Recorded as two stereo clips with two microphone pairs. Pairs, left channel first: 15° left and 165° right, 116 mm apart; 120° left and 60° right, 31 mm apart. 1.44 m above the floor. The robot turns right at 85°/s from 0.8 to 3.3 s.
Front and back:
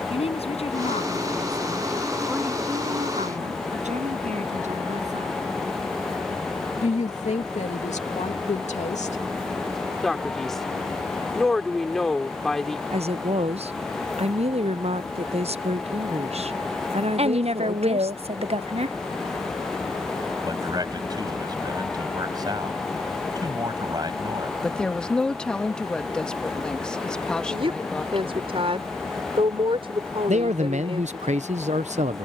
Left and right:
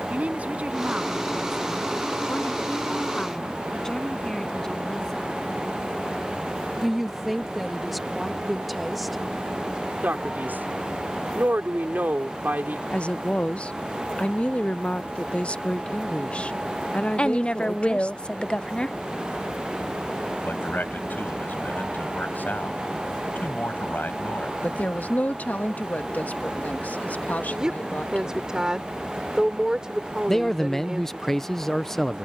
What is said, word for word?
Means which are not Do you think that it is quite good taste? Socrates, nor do we know by the... As it was, I merely remarked that they spoke English. And, I and you never will, taste... said the governor. But directed to it, to work south, to more to right north. But there was no telling to what desperate lengths his passion might brought. Answered Todd, though more to the pony. They are the men whose praises are celebrated.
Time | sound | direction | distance
0.1 | a woman speaking | 20° right | ?
6.8 | a woman speaking | 30° left | ?
10.0 | a man speaking | 75° right | ?
12.9 | a woman speaking | 170° left | ?
17.2 | a woman speaking | 175° left | ?
20.4 | a man speaking | 135° left | ?
24.6 | a woman speaking | 95° left | ?
27.5 | a woman speaking | 130° right | ?
30.3 | a man speaking | 160° right | ?